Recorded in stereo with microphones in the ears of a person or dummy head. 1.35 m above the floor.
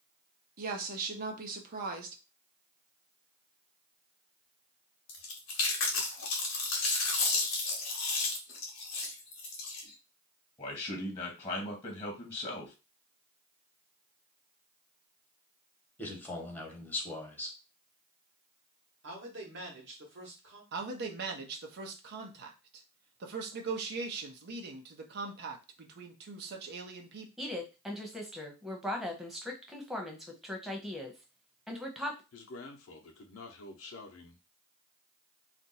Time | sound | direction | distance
0.6 | a woman speaking | 50° right (ahead or behind) | 0.8 m
5.1 | chewing | 60° left (ahead or behind) | 0.9 m
10.6 | a man speaking | 20° left (ahead or behind) | 1.4 m
16.0 | a man speaking | 5° left (ahead or behind) | 1.2 m
19.0 | a man speaking | 55° right (ahead or behind) | 1.0 m
20.7 | a man speaking | 60° right (ahead or behind) | 0.8 m
27.4 | a woman speaking | centre (ahead or behind) | 0.7 m
32.3 | a man speaking | 65° left (ahead or behind) | 0.8 m